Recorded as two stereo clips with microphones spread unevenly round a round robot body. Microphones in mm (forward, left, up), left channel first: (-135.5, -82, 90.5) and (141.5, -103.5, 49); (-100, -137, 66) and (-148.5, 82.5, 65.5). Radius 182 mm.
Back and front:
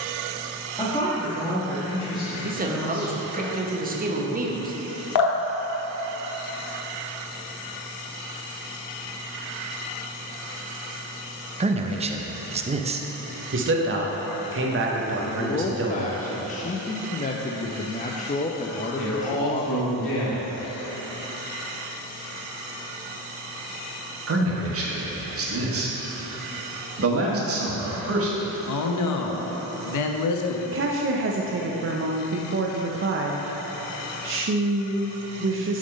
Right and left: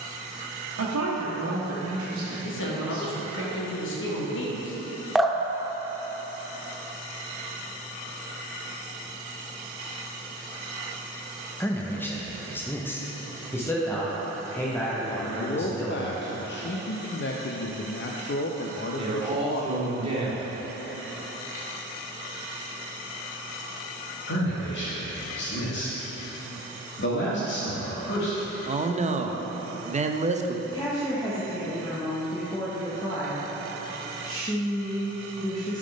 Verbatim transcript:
I find your father interesting. He said Mom was tricked into the scheme of weeds. Furniture is this? He slipped out, came back with my friend Mister Dillon. Should be connected with the natural and artificial. They're all from within. Furniture is this? The last summer, person. Oh no. Then Lisbeth. Cashier hesitated for a moment before he replied. She wishes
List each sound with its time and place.
0.8 s a woman speaking: 95° left, 1.3 m
2.4 s a man speaking: 55° right, 1.1 m
5.2 s dripping: 170° right, 0.9 m
11.6 s a man speaking: 5° right, 0.5 m
13.5 s a man speaking: straight ahead, 1.0 m
15.2 s a man speaking: 115° right, 0.6 m
19.0 s a man speaking: 165° left, 2 m
24.3 s a man speaking: 35° right, 1.5 m
28.7 s a man speaking: 160° left, 0.7 m
30.6 s a woman speaking: 10° right, 0.6 m